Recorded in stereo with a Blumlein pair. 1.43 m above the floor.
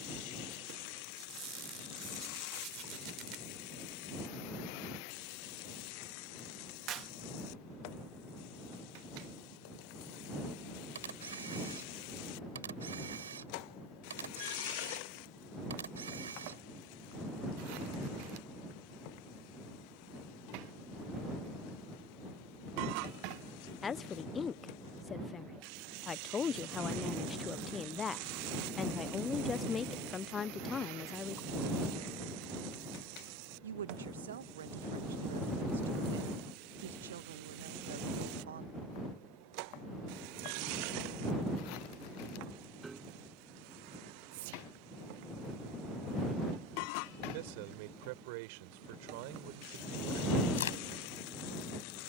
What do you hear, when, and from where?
1.2 s a squeak: 35° right
6.9 s a clap: 30° right
10.9 s a camera shutter: 65° right
23.8 s a woman speaking: 20° left
33.6 s a woman speaking: 65° right
42.8 s a piano: 10° right
44.3 s whispering: 50° right
47.3 s a man speaking: 45° right
50.6 s a crack: 60° left